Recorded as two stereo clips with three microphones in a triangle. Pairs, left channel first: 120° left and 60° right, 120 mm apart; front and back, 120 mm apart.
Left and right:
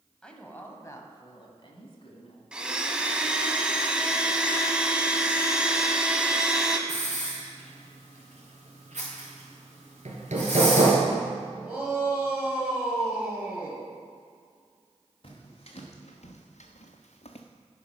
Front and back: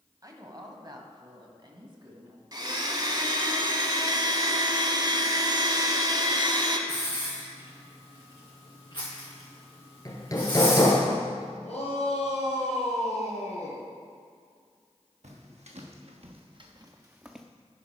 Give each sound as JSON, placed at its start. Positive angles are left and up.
{"t": 0.2, "sound": "a woman speaking", "azimuth_deg": -160, "distance_m": 1.2}
{"t": 2.5, "sound": "a blender", "azimuth_deg": -140, "distance_m": 0.8}
{"t": 6.9, "sound": "a hiss", "azimuth_deg": -50, "distance_m": 3.0}
{"t": 10.1, "sound": "hammering", "azimuth_deg": -55, "distance_m": 1.6}
{"t": 11.6, "sound": "a shout", "azimuth_deg": 10, "distance_m": 3.0}
{"t": 15.2, "sound": "footsteps", "azimuth_deg": 160, "distance_m": 2.5}